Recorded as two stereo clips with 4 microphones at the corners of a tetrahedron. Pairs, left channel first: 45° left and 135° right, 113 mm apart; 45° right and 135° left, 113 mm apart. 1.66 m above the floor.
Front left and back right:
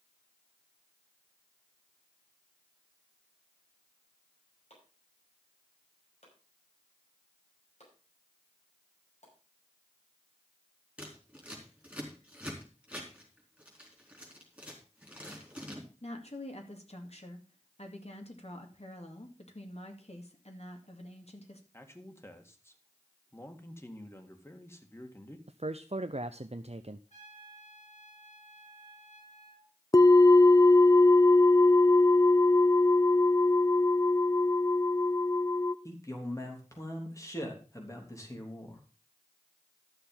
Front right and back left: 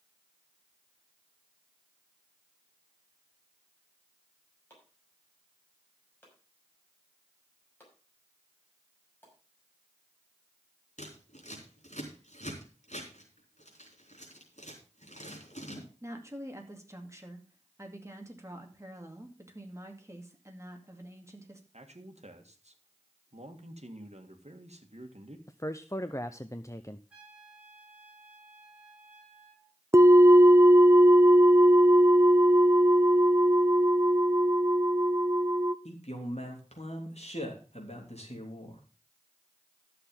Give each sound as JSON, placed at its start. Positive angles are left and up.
{"t": 4.7, "sound": "chopping", "azimuth_deg": 30, "distance_m": 6.0}
{"t": 11.0, "sound": "scissors", "azimuth_deg": -55, "distance_m": 4.0}
{"t": 16.0, "sound": "a woman speaking", "azimuth_deg": 70, "distance_m": 2.5}
{"t": 21.7, "sound": "a man speaking", "azimuth_deg": 110, "distance_m": 1.8}
{"t": 25.5, "sound": "a man speaking", "azimuth_deg": -110, "distance_m": 0.5}
{"t": 27.1, "sound": "a trumpet", "azimuth_deg": 55, "distance_m": 8.5}
{"t": 29.9, "sound": "a bell", "azimuth_deg": 80, "distance_m": 0.6}
{"t": 35.9, "sound": "a man speaking", "azimuth_deg": -20, "distance_m": 3.0}